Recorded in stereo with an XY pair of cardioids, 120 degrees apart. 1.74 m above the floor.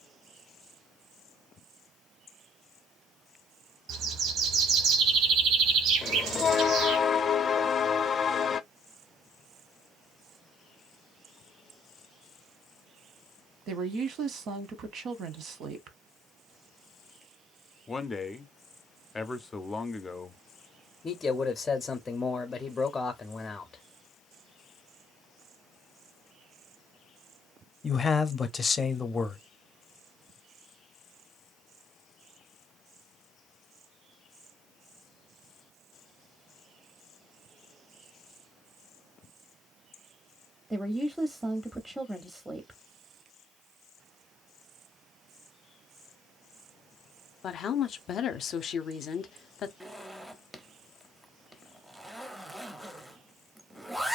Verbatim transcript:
They were usually sung to put children to sleep. One day, ever so long ago, Mitya would have said something more, but he broke off and went out. You have but to say the word. They were usually sung to put children to sleep. But how much better, so she reasoned, that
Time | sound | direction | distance
3.9 | a bird | 70° right | 0.8 m
6.0 | a bell | 35° left | 0.5 m
13.7 | a woman speaking | 60° right | 0.8 m
17.9 | a man speaking | 20° left | 0.5 m
21.0 | a man speaking | 25° left | 0.6 m
27.8 | a man speaking | 25° left | 0.7 m
40.7 | a woman speaking | 15° right | 0.5 m
47.4 | a woman speaking | 50° left | 0.6 m
49.8 | a zipper | 10° right | 0.5 m